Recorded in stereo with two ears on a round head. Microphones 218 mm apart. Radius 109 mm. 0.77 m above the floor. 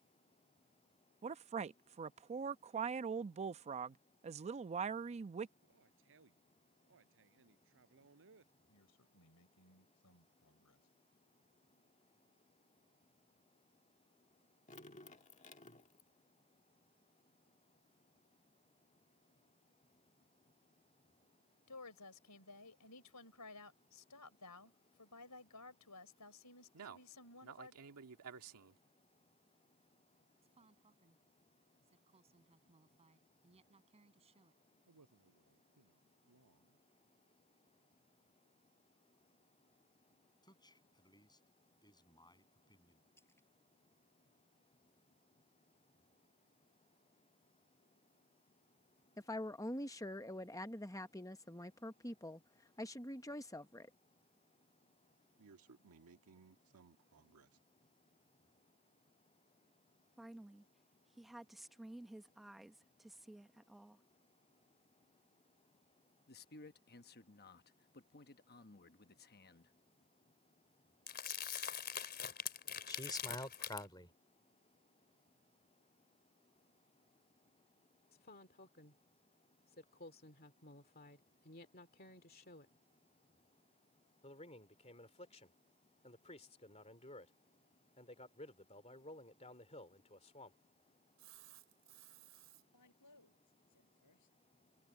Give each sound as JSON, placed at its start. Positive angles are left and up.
{"t": 1.2, "sound": "a woman speaking", "side_deg": -30}
{"t": 5.6, "sound": "a man speaking", "side_deg": -55}
{"t": 8.7, "sound": "a man speaking", "side_deg": 70}
{"t": 14.7, "sound": "dripping", "side_deg": 30}
{"t": 21.7, "sound": "a woman speaking", "side_deg": 80}
{"t": 26.7, "sound": "a man speaking", "side_deg": -65}
{"t": 30.4, "sound": "a woman speaking", "side_deg": -25}
{"t": 34.9, "sound": "a man speaking", "side_deg": -80}
{"t": 40.4, "sound": "a man speaking", "side_deg": 15}
{"t": 43.2, "sound": "a splash", "side_deg": 10}
{"t": 49.2, "sound": "a woman speaking", "side_deg": 15}
{"t": 55.4, "sound": "a man speaking", "side_deg": -65}
{"t": 60.2, "sound": "a woman speaking", "side_deg": 0}
{"t": 66.3, "sound": "a man speaking", "side_deg": 40}
{"t": 71.1, "sound": "crumpling", "side_deg": 40}
{"t": 72.9, "sound": "a man speaking", "side_deg": 15}
{"t": 78.1, "sound": "a woman speaking", "side_deg": 40}
{"t": 84.2, "sound": "a man speaking", "side_deg": 25}
{"t": 91.2, "sound": "a splash", "side_deg": -60}
{"t": 92.7, "sound": "a man speaking", "side_deg": 85}